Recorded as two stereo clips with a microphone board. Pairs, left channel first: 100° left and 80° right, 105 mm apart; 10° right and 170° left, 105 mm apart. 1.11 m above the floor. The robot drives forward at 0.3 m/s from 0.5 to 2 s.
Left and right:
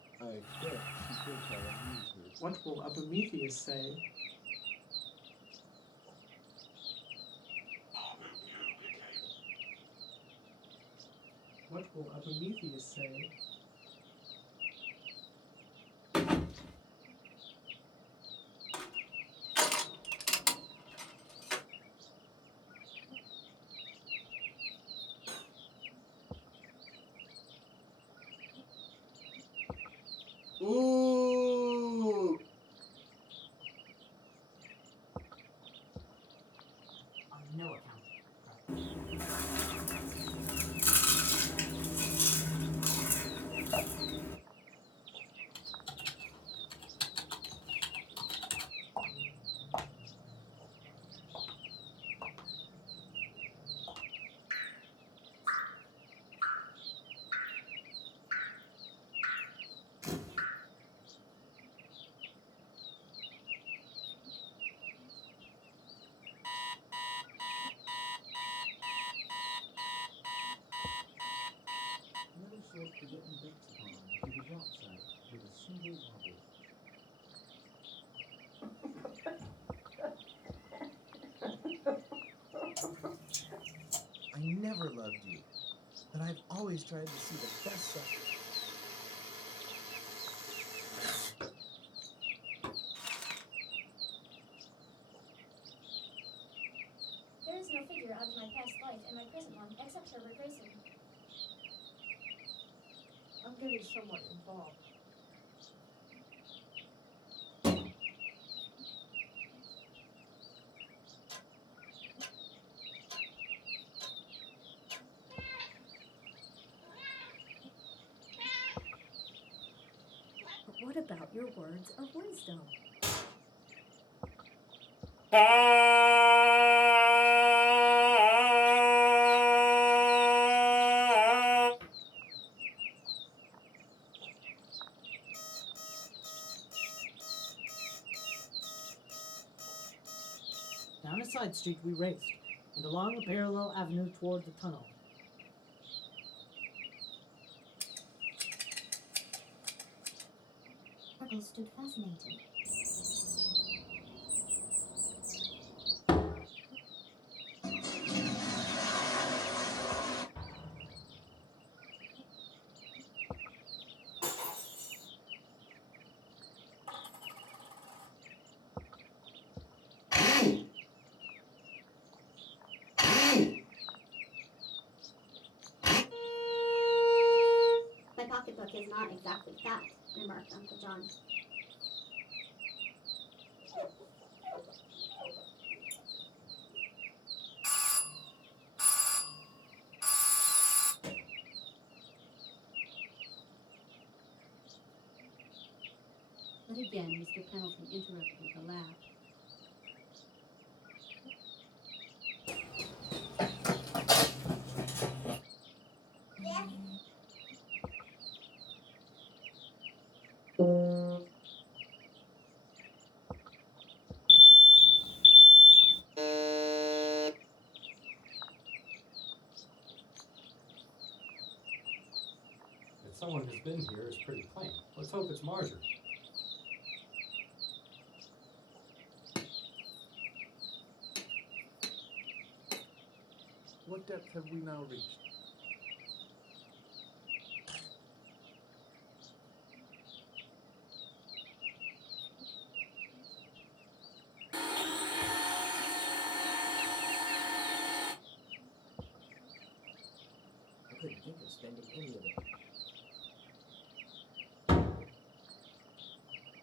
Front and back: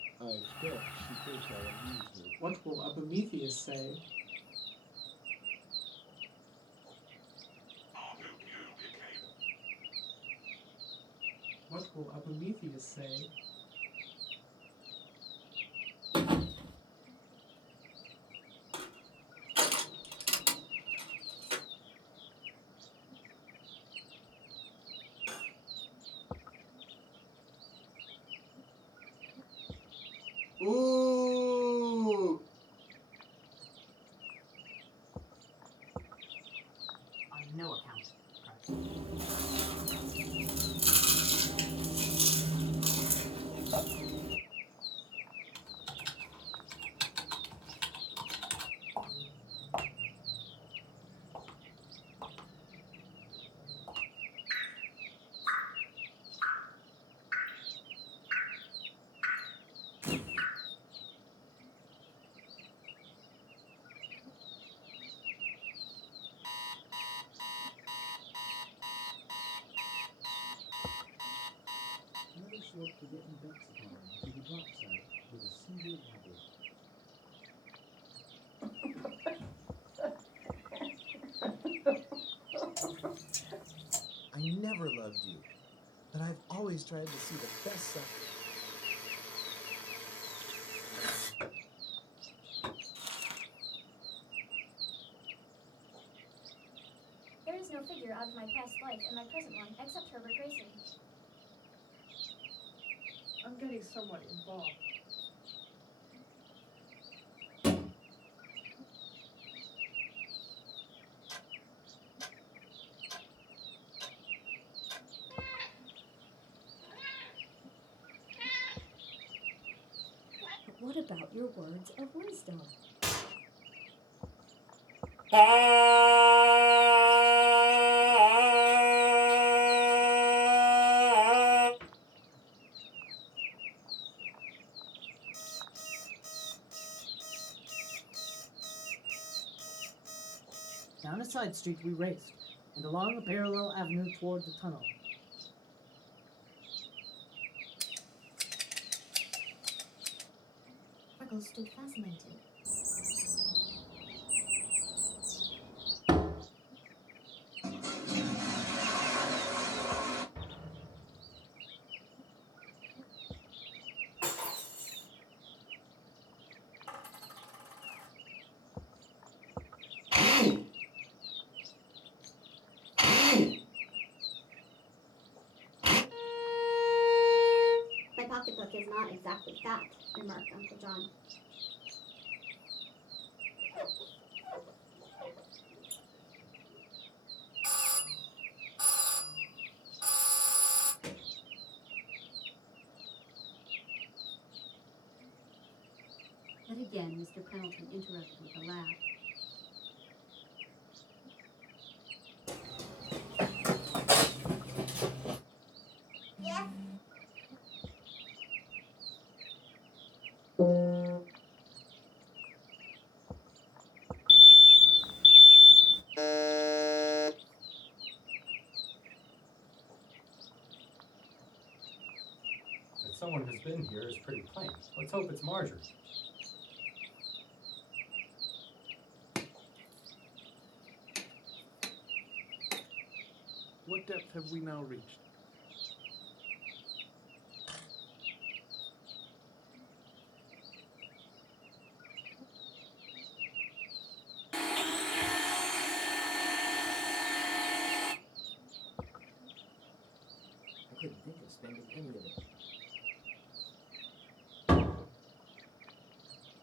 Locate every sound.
0.2 s a man speaking: 155° left, 0.7 m; by 2.3 s 165° left, 1.1 m
2.4 s a woman speaking: 155° left, 1.5 m
7.9 s whispering: 70° right, 4 m
11.7 s a woman speaking: 75° right, 3.5 m
16.1 s a thud: 165° right, 0.8 m
18.7 s crushing: 175° right, 1.4 m
25.3 s cutlery clinking: 95° right, 2.0 m
30.6 s a shout: 60° right, 1.6 m
37.3 s a man speaking: 65° right, 4.5 m
38.7 s chewing: 170° left, 0.6 m
45.5 s typing on a keyboard: 90° left, 1.2 m
49.0 s footsteps: 110° left, 1.6 m; by 54.1 s 85° right, 2 m
54.5 s dripping: 90° right, 3.5 m
60.0 s a camera shutter: 125° right, 0.6 m
66.4 s an alarm clock: 140° right, 0.6 m
72.3 s a man speaking: 65° right, 3.5 m
78.6 s laughter: 110° right, 0.6 m
82.8 s dripping: 75° right, 2.5 m
84.3 s a man speaking: 45° right, 0.6 m
87.1 s a buzzer: 80° right, 1.5 m
91.4 s chopping: 75° right, 3 m
93.0 s crumpling: straight behind, 1.0 m
97.5 s a woman speaking: 90° right, 3 m
103.4 s a woman speaking: 90° right, 3.5 m
107.6 s a thud: 100° right, 3 m
111.3 s ticking: 65° right, 4.5 m
115.3 s a cat meowing: 85° right, 1.0 m
120.7 s a woman speaking: 170° left, 0.8 m
123.0 s a gunshot: 105° right, 1.6 m
125.3 s singing: 175° left, 0.8 m
131.8 s a cupboard door: 95° right, 2.5 m
135.3 s an alarm clock: 110° right, 2.5 m
141.0 s a man speaking: 125° left, 0.6 m
147.8 s scissors: 110° right, 0.6 m
151.2 s a woman speaking: 95° right, 4 m
152.7 s a bird: 70° right, 3 m
156.1 s a door slam: 130° left, 0.6 m
157.6 s a toilet flushing: 125° left, 1.2 m
160.3 s an explosion: 130° left, 1.8 m
164.2 s breaking glass: 80° right, 4 m
166.9 s a dropped coin: 65° right, 4.5 m
170.1 s a drill: 155° left, 2.5 m
176.1 s a violin: 100° left, 1.3 m
178.2 s a woman speaking: 120° left, 1.3 m
183.6 s a squeak: 90° right, 4 m
185.9 s a squeak: 150° left, 2.5 m
187.6 s a doorbell: 170° right, 1.0 m
191.0 s a thud: 95° right, 1.6 m
196.7 s a woman speaking: 70° right, 2.5 m
202.5 s running footsteps: 120° left, 2 m; by 205.4 s 115° left, 1.1 m
206.4 s a child speaking: 80° left, 0.7 m
210.6 s a piano: 70° right, 3 m
214.3 s an alarm: 90° left, 0.6 m
216.2 s a buzzer: 75° right, 0.6 m
223.0 s a man speaking: 80° right, 2.5 m
229.3 s chopping: 80° left, 0.9 m
233.9 s a man speaking: 85° right, 0.8 m
237.7 s a camera shutter: 90° right, 2.5 m
244.5 s a blender: 95° right, 0.9 m
250.9 s a man speaking: 75° right, 3.5 m
254.7 s a door slam: 90° right, 3 m